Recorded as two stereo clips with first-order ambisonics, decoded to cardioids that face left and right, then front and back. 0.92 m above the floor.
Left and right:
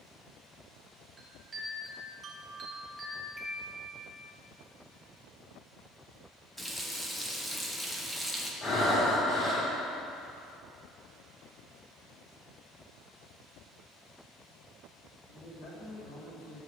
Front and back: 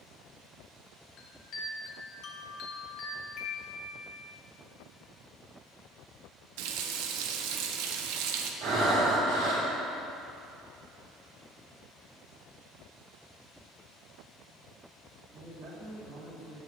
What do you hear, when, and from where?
1.2 s a chime: 25° right, 0.8 m
6.6 s a running tap: straight behind, 0.7 m
8.6 s breathing: 155° left, 1.9 m
15.3 s a man speaking: 110° left, 2.5 m